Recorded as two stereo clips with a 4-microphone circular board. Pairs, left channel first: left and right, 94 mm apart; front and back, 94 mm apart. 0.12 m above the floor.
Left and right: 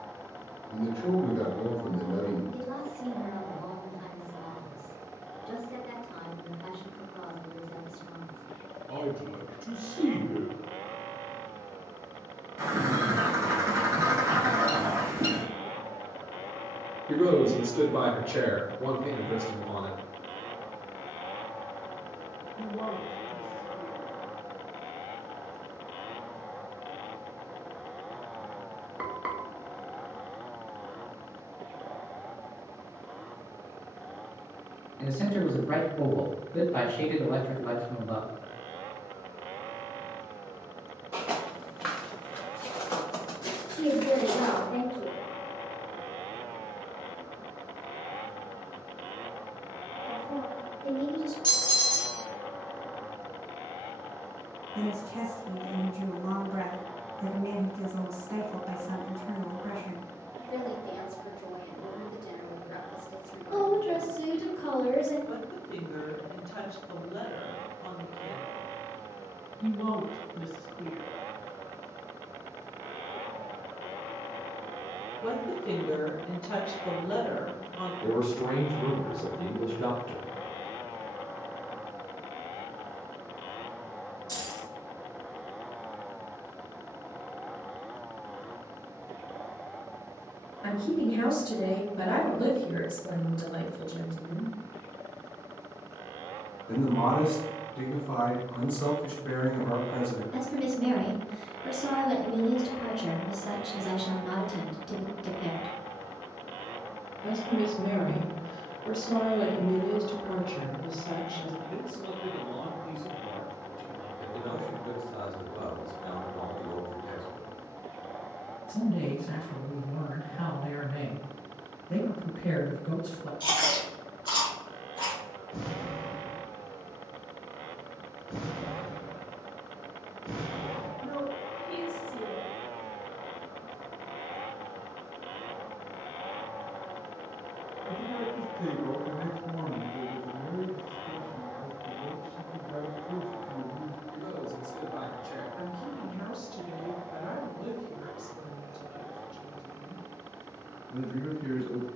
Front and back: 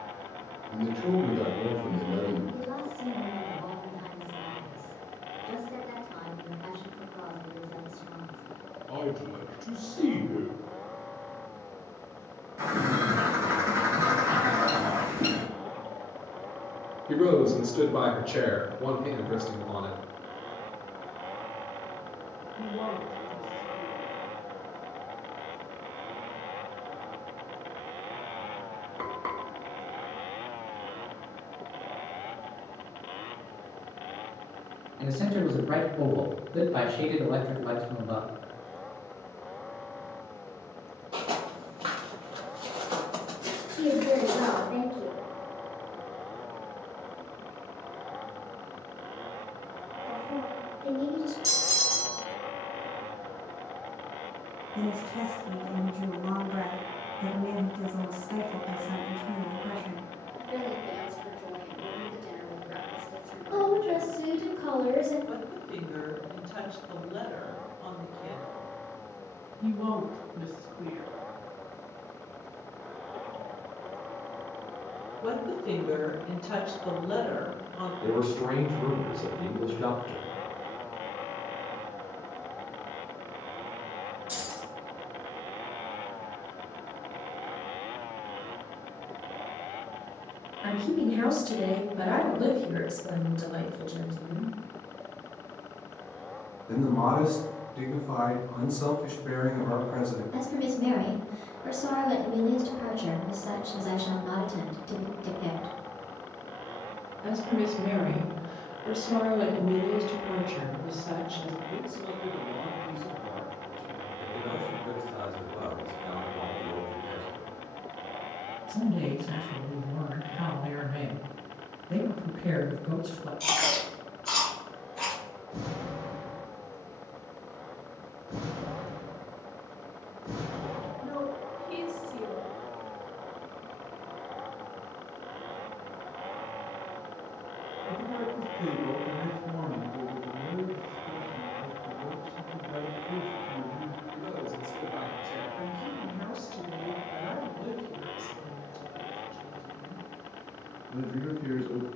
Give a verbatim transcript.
And the children are often alone. The last scene ended a long time in silence. Just at that time, the passion for Crosby was at its strongest. I'd like to see him. He rose and stood by her chair, one hand resting upon it. You won't, Missus Cooper. In the center was a bright oval, lit by shaded electric lights from above. He is very well, thank you. That's all. Then maybe just... In his chest beat, and he drew a long breath, like a man who feels almost stifled by some internal oppression. Billy danced for joy and ordered the dinner with reckless disregard. Oh, dress suit and colors and... Wet the finger and touch the letter on the candle. You won't, Missus Queer. Wet the finger and touch the letter on... There were strange rumors of the English doctor. I'm keeping house today, but I don't live here, exclaimed the delightful gentleman. Then the modest, dignified, unselfish bearing of our president. As for Miss Mary, her sorrow at Amelia's departure was such as I shall not attempt to depict. As for Miss Mary, her sorrow at Amelia's departure was such as... Then selected a long piece of bark which he... If the notion of good size as well was found in all the military textbooks. Some days after we learned how they are made, they are prepared with goat's flesh. No, he is sealed. At the breakfast table the next morning, there was a merry discussion as to what she should write first to Amelia. He rose and stood by her chair. I'm keeping house today, but I don't live here, exclaimed the delightful gentleman. When the dream appears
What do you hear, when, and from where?
0.7 s a man speaking: 85° left, 1.7 m
2.5 s a woman speaking: 170° right, 1.9 m
8.9 s a man speaking: 90° right, 1.7 m
12.6 s a bird: 135° right, 0.7 m
17.1 s a man speaking: 70° right, 1.3 m
22.6 s a woman speaking: 155° left, 1.6 m
29.0 s frying: 160° right, 0.6 m
35.0 s a man speaking: 150° left, 1.8 m
41.1 s footsteps: 155° right, 0.9 m; by 44.7 s 120° left, 1.7 m
43.7 s a woman speaking: 115° left, 1.9 m
50.0 s a woman speaking: 135° left, 1.6 m
51.4 s a bell: 130° left, 1.4 m
54.8 s a woman speaking: 120° right, 1.6 m
60.4 s a woman speaking: 105° left, 1.8 m
63.5 s a woman speaking: 145° left, 1.8 m
65.3 s a woman speaking: 75° left, 1.3 m
69.6 s a woman speaking: 170° right, 1.1 m
75.2 s a woman speaking: 50° left, 1.5 m
78.0 s a man speaking: 80° left, 1.2 m
84.3 s keys jangling: 115° left, 1.0 m
90.6 s a woman speaking: 75° left, 1.9 m
96.7 s a man speaking: 50° left, 1.1 m
100.3 s a woman speaking: 10° right, 1.2 m
107.2 s a woman speaking: 95° left, 1.6 m
111.6 s a man speaking: 165° right, 1.8 m
114.2 s a man speaking: 120° left, 2.0 m
118.7 s a man speaking: 115° left, 1.1 m
123.4 s chewing: 80° left, 1.2 m
125.5 s an explosion: 175° left, 1.8 m
131.0 s a woman speaking: 55° left, 1.0 m
137.8 s a man speaking: 110° left, 1.4 m
144.1 s a man speaking: 160° right, 1.9 m
145.6 s a woman speaking: 30° right, 1.5 m
150.9 s a man speaking: 170° left, 1.1 m